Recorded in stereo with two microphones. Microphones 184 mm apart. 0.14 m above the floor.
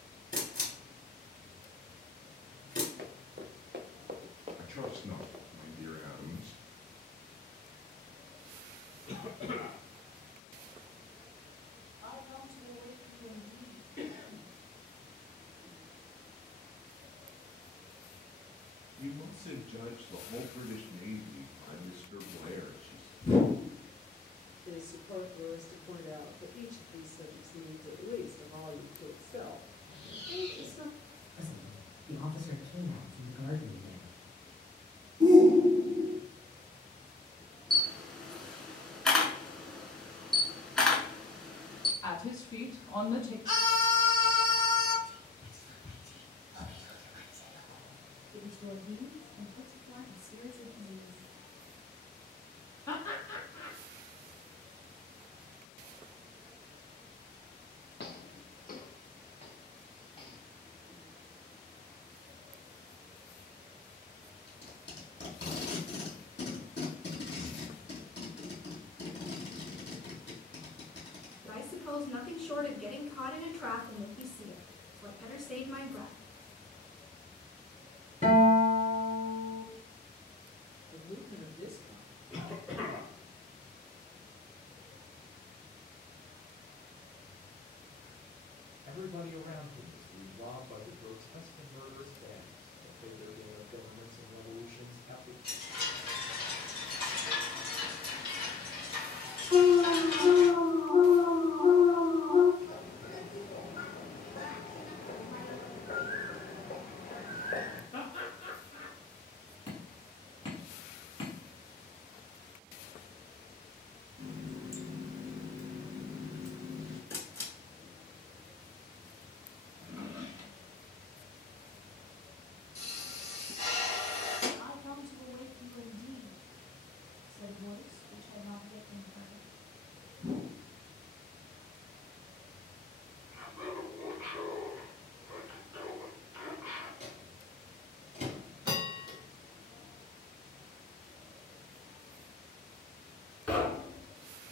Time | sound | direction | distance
0.3 | a camera shutter | 50° right (ahead or behind) | 1.2 m
3.0 | running footsteps | 80° right | 0.9 m
4.6 | a man speaking | 15° right (ahead or behind) | 1.8 m
9.1 | a cough | 40° left (ahead or behind) | 1.5 m
12.0 | a woman speaking | 55° left (ahead or behind) | 1.7 m
14.0 | a cough | 45° left (ahead or behind) | 1.9 m
19.0 | a man speaking | 35° right (ahead or behind) | 1.8 m
23.2 | a whoosh | 35° left (ahead or behind) | 1.9 m
24.6 | a woman speaking | 45° left (ahead or behind) | 2.0 m
29.9 | a squeak | 35° left (ahead or behind) | 1.7 m
31.4 | a man speaking | 10° left (ahead or behind) | 1.5 m
35.2 | a shout | 25° right (ahead or behind) | 1.1 m
37.7 | a camera shutter | 5° left (ahead or behind) | 0.7 m
42.0 | a woman speaking | 20° left (ahead or behind) | 1.1 m
43.5 | a scream | 25° right (ahead or behind) | 1.1 m
45.0 | whispering | 10° right (ahead or behind) | 1.3 m
48.3 | a woman speaking | 20° right (ahead or behind) | 1.1 m
52.9 | laughter | 20° left (ahead or behind) | 1.0 m
58.0 | footsteps | 80° left | 0.5 m
64.5 | tape being pulled | 75° left (ahead or behind) | 1.9 m
71.4 | a woman speaking | centre (ahead or behind) | 1.3 m
78.2 | a guitar | 40° right (ahead or behind) | 1.3 m
80.9 | a man speaking | 40° left (ahead or behind) | 1.7 m
82.3 | a cough | 5° right (ahead or behind) | 1.3 m
88.8 | a man speaking | 45° right (ahead or behind) | 1.4 m
95.4 | a chime | 30° left (ahead or behind) | 1.8 m
99.5 | an alarm | 45° right (ahead or behind) | 1.3 m
102.6 | a bird | 55° left (ahead or behind) | 0.9 m
107.9 | laughter | 35° left (ahead or behind) | 1.8 m
109.7 | hammering | 25° left (ahead or behind) | 1.1 m
114.2 | a running tap | 20° right (ahead or behind) | 0.8 m
117.1 | a camera shutter | 15° left (ahead or behind) | 1.1 m
119.8 | a drawer | 20° right (ahead or behind) | 0.7 m
122.8 | a pop | 40° left (ahead or behind) | 1.2 m
124.6 | a woman speaking | 20° left (ahead or behind) | 1.1 m
130.2 | a whoosh | 20° right (ahead or behind) | 0.5 m
133.3 | laughter | 15° right (ahead or behind) | 1.5 m
137.0 | a microwave | 45° right (ahead or behind) | 1.2 m
138.7 | a bell | 25° right (ahead or behind) | 1.0 m
143.5 | knocking | 10° left (ahead or behind) | 0.8 m